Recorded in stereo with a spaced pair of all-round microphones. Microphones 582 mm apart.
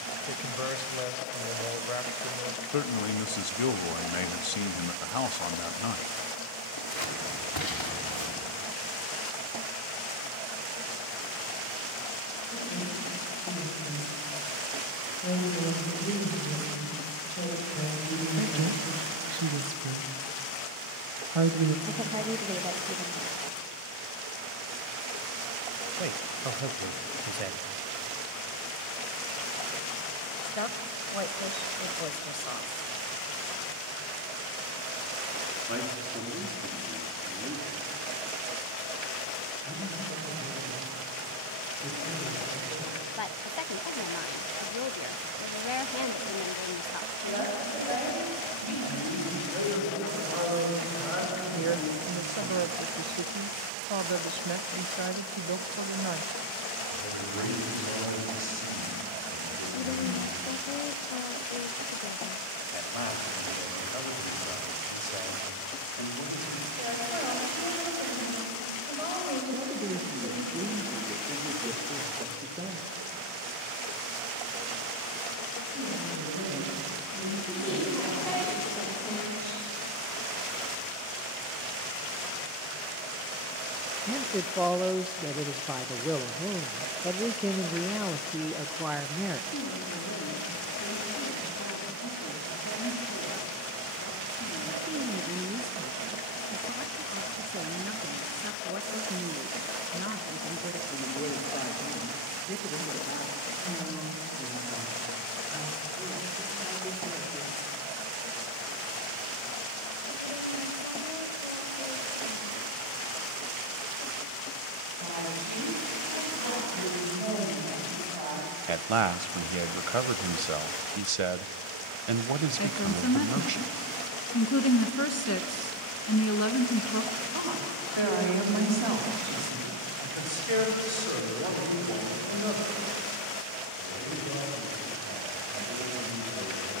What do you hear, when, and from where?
0.3 s a man speaking: 85° left, 1.0 m
2.7 s a man speaking: 65° left (ahead or behind), 0.6 m
6.8 s scissors: 50° left (ahead or behind), 3 m
12.5 s a woman speaking: 20° left (ahead or behind), 6 m
18.4 s a woman speaking: 60° right (ahead or behind), 1.2 m
21.9 s a woman speaking: 10° right (ahead or behind), 1.5 m
26.0 s a man speaking: 70° right (ahead or behind), 1.0 m
30.4 s a woman speaking: 70° left (ahead or behind), 1.1 m
35.7 s a man speaking: 20° right (ahead or behind), 3 m
39.6 s a man speaking: 20° right (ahead or behind), 6 m
43.2 s a woman speaking: 50° left (ahead or behind), 0.6 m
47.3 s a woman speaking: 75° right (ahead or behind), 8.5 m
48.8 s a man speaking: 65° left (ahead or behind), 6 m
51.5 s a woman speaking: 50° right (ahead or behind), 0.8 m
56.9 s a man speaking: 85° right, 4.5 m
59.7 s a woman speaking: 80° left, 0.6 m
62.7 s a man speaking: 75° left (ahead or behind), 3 m
66.8 s a woman speaking: 60° left (ahead or behind), 5.5 m
69.5 s a man speaking: 15° right (ahead or behind), 2.0 m
75.7 s a woman speaking: 40° right (ahead or behind), 7 m
77.5 s a woman speaking: 5° left (ahead or behind), 7 m
84.1 s a man speaking: centre (ahead or behind), 0.6 m
89.5 s a woman speaking: 30° left (ahead or behind), 3 m
94.9 s a woman speaking: 20° right (ahead or behind), 1.2 m
100.9 s a man speaking: 20° left (ahead or behind), 2 m
103.6 s a man speaking: 5° right (ahead or behind), 4 m
110.2 s a woman speaking: 75° left (ahead or behind), 1.4 m
115.0 s a woman speaking: 75° right (ahead or behind), 9.5 m
118.7 s a man speaking: 60° right (ahead or behind), 0.7 m
122.6 s a woman speaking: 25° left (ahead or behind), 1.1 m
127.3 s a woman speaking: 50° right (ahead or behind), 3.5 m
130.0 s a man speaking: 70° left (ahead or behind), 4.5 m
133.8 s a man speaking: 35° right (ahead or behind), 7.5 m